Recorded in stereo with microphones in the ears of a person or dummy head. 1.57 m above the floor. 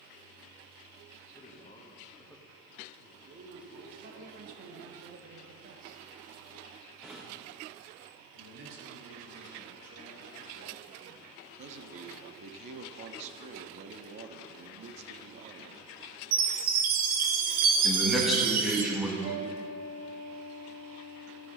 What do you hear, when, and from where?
1.3 s a man speaking: 40° left (ahead or behind), 1.2 m; by 5.0 s 55° right (ahead or behind), 1.8 m
4.0 s a man speaking: 50° right (ahead or behind), 1.5 m
7.0 s a drawer: 5° right (ahead or behind), 1.2 m
8.3 s a man speaking: 80° right, 3.5 m
11.6 s a man speaking: 35° right (ahead or behind), 1.0 m
16.3 s a chime: 50° right (ahead or behind), 0.5 m
17.8 s a man speaking: 5° right (ahead or behind), 1.8 m
19.2 s a guitar: 45° right (ahead or behind), 3 m